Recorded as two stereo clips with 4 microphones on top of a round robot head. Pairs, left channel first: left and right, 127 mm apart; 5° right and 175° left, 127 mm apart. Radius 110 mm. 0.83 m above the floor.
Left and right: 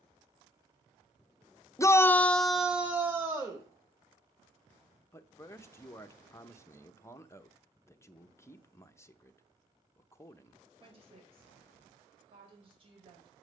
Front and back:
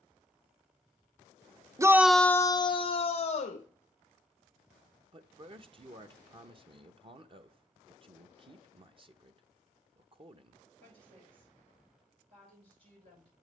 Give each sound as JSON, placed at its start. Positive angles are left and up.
{"t": 1.8, "sound": "a shout", "azimuth_deg": 135, "distance_m": 0.6}
{"t": 5.1, "sound": "a man speaking", "azimuth_deg": 150, "distance_m": 0.8}
{"t": 10.8, "sound": "a woman speaking", "azimuth_deg": -135, "distance_m": 4.0}